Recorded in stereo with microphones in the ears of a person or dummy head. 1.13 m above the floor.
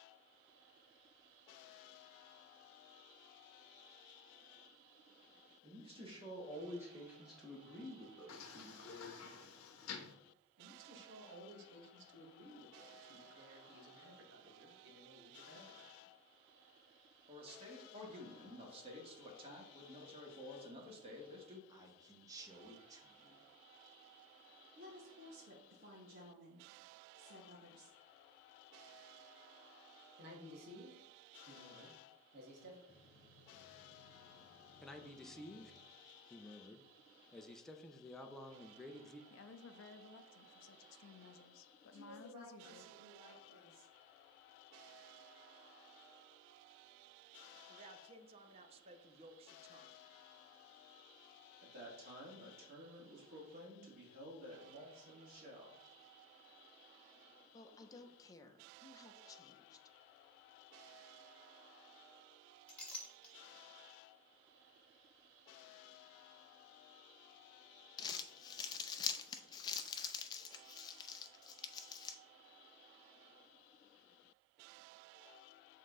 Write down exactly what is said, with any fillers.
And Mister Shaw always hastens to agree with those who declare. And Mister Shaw always hastens to agree with those who declare he is an advertiser in an age of advertising. For a state or union of states to attack with military force another state is to... I can show it to you. Let us horsewhip the fine gentleman, said others. Can I be deceived? He murmured, as he stepped. Can I be deceived? He murmured, as he stepped into the oblong and graded V. The others were very reluctant for such extreme measures, but Miles, as usual. Without hint on an outspoken Yorkshire tongue. At that time, a tournament was proclaimed to be held at Mont Saint-Michel. Well, I don't care. You have changed.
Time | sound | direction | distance
5.6 | a man speaking | 30° right (ahead or behind) | 1.8 m
8.3 | a sliding door | 80° left | 0.8 m
10.6 | a man speaking | 65° right (ahead or behind) | 1.6 m
17.3 | a man speaking | 30° right (ahead or behind) | 1.7 m
21.7 | a man speaking | 20° right (ahead or behind) | 1.3 m
24.8 | a woman speaking | 60° right (ahead or behind) | 1.7 m
30.2 | a man speaking | 50° right (ahead or behind) | 1.8 m
32.9 | footsteps | 25° right (ahead or behind) | 3 m
34.8 | a man speaking | 5° left (ahead or behind) | 0.6 m
39.3 | a woman speaking | 65° left (ahead or behind) | 0.6 m
41.9 | a woman speaking | 30° right (ahead or behind) | 3 m
47.7 | a man speaking | 30° right (ahead or behind) | 0.7 m
51.6 | a man speaking | 50° right (ahead or behind) | 2.5 m
57.5 | a woman speaking | 20° left (ahead or behind) | 0.7 m
62.7 | a clink | 10° left (ahead or behind) | 1.2 m
68.0 | crumpling | 25° left (ahead or behind) | 0.5 m